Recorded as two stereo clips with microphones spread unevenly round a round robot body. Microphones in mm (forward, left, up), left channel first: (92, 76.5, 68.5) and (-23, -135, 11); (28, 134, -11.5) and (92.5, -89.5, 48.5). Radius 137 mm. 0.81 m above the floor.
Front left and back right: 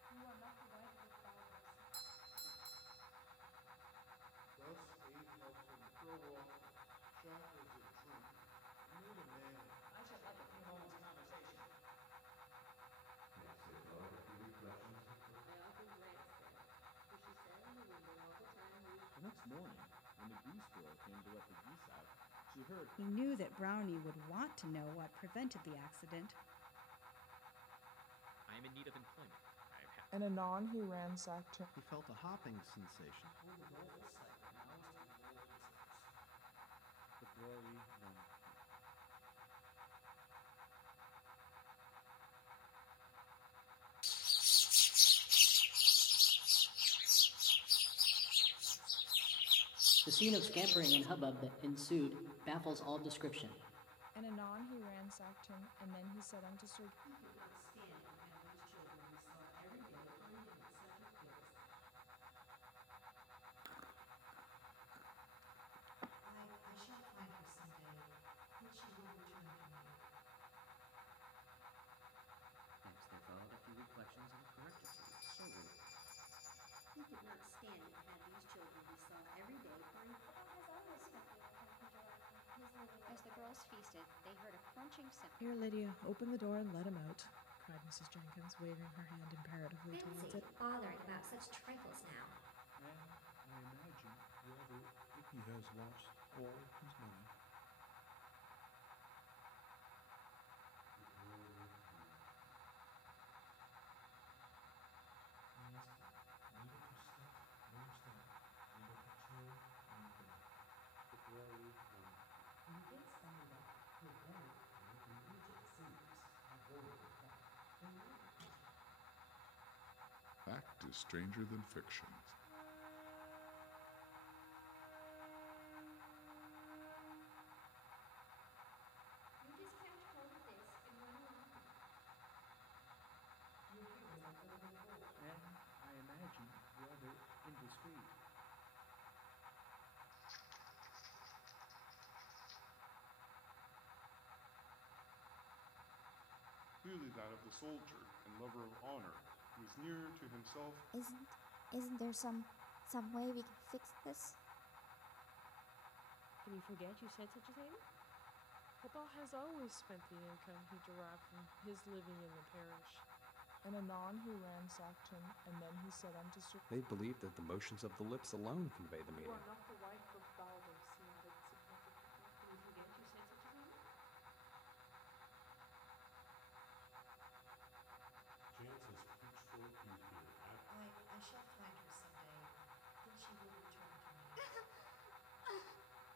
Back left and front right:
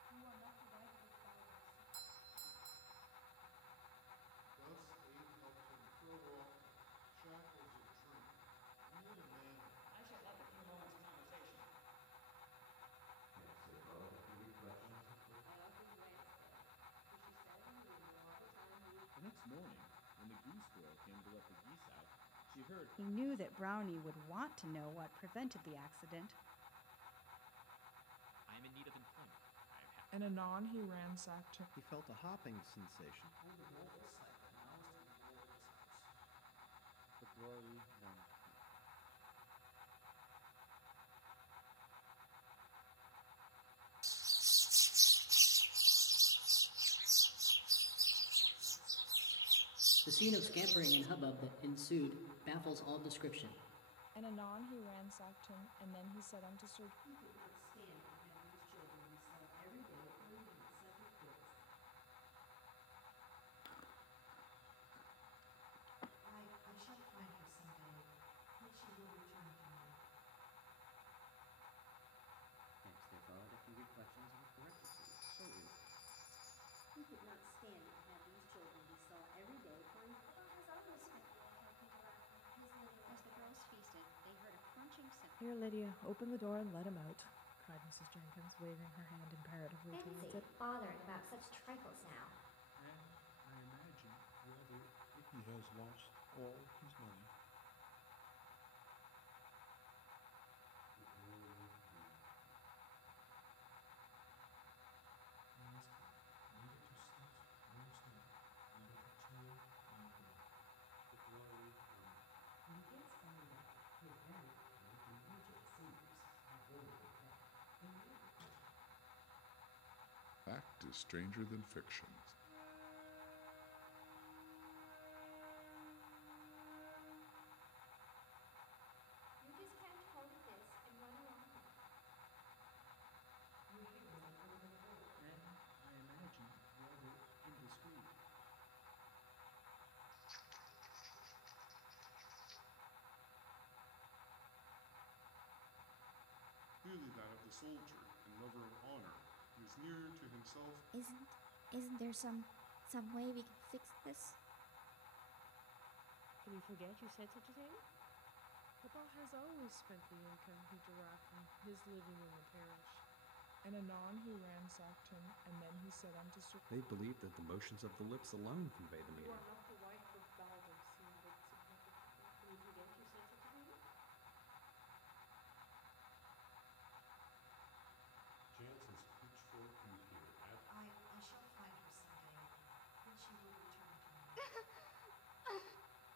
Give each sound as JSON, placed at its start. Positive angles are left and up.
{"t": 0.1, "sound": "a woman speaking", "azimuth_deg": -20, "distance_m": 5.5}
{"t": 1.9, "sound": "a doorbell", "azimuth_deg": -85, "distance_m": 1.8}
{"t": 4.6, "sound": "a man speaking", "azimuth_deg": -40, "distance_m": 4.0}
{"t": 9.9, "sound": "a man speaking", "azimuth_deg": -15, "distance_m": 5.5}
{"t": 13.3, "sound": "a man speaking", "azimuth_deg": -80, "distance_m": 9.0}
{"t": 15.4, "sound": "a woman speaking", "azimuth_deg": -80, "distance_m": 2.5}
{"t": 19.2, "sound": "a man speaking", "azimuth_deg": 140, "distance_m": 1.1}
{"t": 23.0, "sound": "a woman speaking", "azimuth_deg": 50, "distance_m": 0.6}
{"t": 28.5, "sound": "a man speaking", "azimuth_deg": -100, "distance_m": 0.7}
{"t": 30.1, "sound": "a woman speaking", "azimuth_deg": -65, "distance_m": 0.7}
{"t": 31.8, "sound": "a man speaking", "azimuth_deg": 100, "distance_m": 0.9}
{"t": 33.4, "sound": "a man speaking", "azimuth_deg": 115, "distance_m": 5.0}
{"t": 37.2, "sound": "a man speaking", "azimuth_deg": 0, "distance_m": 0.9}
{"t": 44.0, "sound": "a bird", "azimuth_deg": 5, "distance_m": 0.6}
{"t": 50.1, "sound": "a man speaking", "azimuth_deg": 155, "distance_m": 1.8}
{"t": 54.1, "sound": "a woman speaking", "azimuth_deg": 115, "distance_m": 0.7}
{"t": 57.0, "sound": "a woman speaking", "azimuth_deg": -145, "distance_m": 8.0}
{"t": 63.6, "sound": "chewing", "azimuth_deg": 170, "distance_m": 0.6}
{"t": 66.2, "sound": "a woman speaking", "azimuth_deg": -160, "distance_m": 6.5}
{"t": 72.8, "sound": "a man speaking", "azimuth_deg": -135, "distance_m": 1.5}
{"t": 74.7, "sound": "a bell", "azimuth_deg": 85, "distance_m": 4.0}
{"t": 77.0, "sound": "a woman speaking", "azimuth_deg": -160, "distance_m": 2.5}
{"t": 80.3, "sound": "a woman speaking", "azimuth_deg": 130, "distance_m": 4.0}
{"t": 83.1, "sound": "a woman speaking", "azimuth_deg": -35, "distance_m": 1.9}
{"t": 85.4, "sound": "a woman speaking", "azimuth_deg": 80, "distance_m": 0.5}
{"t": 89.9, "sound": "a woman speaking", "azimuth_deg": -170, "distance_m": 3.0}
{"t": 92.8, "sound": "a man speaking", "azimuth_deg": 125, "distance_m": 1.7}
{"t": 95.3, "sound": "a man speaking", "azimuth_deg": 110, "distance_m": 1.3}
{"t": 101.0, "sound": "a man speaking", "azimuth_deg": -140, "distance_m": 10.0}
{"t": 105.5, "sound": "a man speaking", "azimuth_deg": 150, "distance_m": 3.0}
{"t": 111.1, "sound": "a man speaking", "azimuth_deg": -60, "distance_m": 2.5}
{"t": 112.7, "sound": "a woman speaking", "azimuth_deg": 165, "distance_m": 4.0}
{"t": 118.4, "sound": "a microwave", "azimuth_deg": 180, "distance_m": 7.5}
{"t": 120.5, "sound": "a man speaking", "azimuth_deg": 110, "distance_m": 0.8}
{"t": 122.4, "sound": "a flute", "azimuth_deg": -25, "distance_m": 3.5}
{"t": 129.4, "sound": "a woman speaking", "azimuth_deg": 0, "distance_m": 4.5}
{"t": 133.7, "sound": "a woman speaking", "azimuth_deg": -20, "distance_m": 7.0}
{"t": 135.2, "sound": "a man speaking", "azimuth_deg": -45, "distance_m": 2.0}
{"t": 140.1, "sound": "scissors", "azimuth_deg": 15, "distance_m": 1.9}
{"t": 146.8, "sound": "a man speaking", "azimuth_deg": -40, "distance_m": 1.9}
{"t": 150.9, "sound": "a woman speaking", "azimuth_deg": -20, "distance_m": 0.8}
{"t": 156.4, "sound": "a woman speaking", "azimuth_deg": -10, "distance_m": 0.8}
{"t": 158.8, "sound": "a woman speaking", "azimuth_deg": -65, "distance_m": 0.5}
{"t": 163.6, "sound": "a woman speaking", "azimuth_deg": -20, "distance_m": 0.6}
{"t": 166.7, "sound": "a man speaking", "azimuth_deg": -40, "distance_m": 0.7}
{"t": 169.1, "sound": "a woman speaking", "azimuth_deg": -20, "distance_m": 2.5}
{"t": 172.4, "sound": "a woman speaking", "azimuth_deg": -125, "distance_m": 2.5}
{"t": 178.5, "sound": "a man speaking", "azimuth_deg": 100, "distance_m": 2.5}
{"t": 180.7, "sound": "a woman speaking", "azimuth_deg": -60, "distance_m": 4.5}
{"t": 184.4, "sound": "a gasp", "azimuth_deg": 20, "distance_m": 1.1}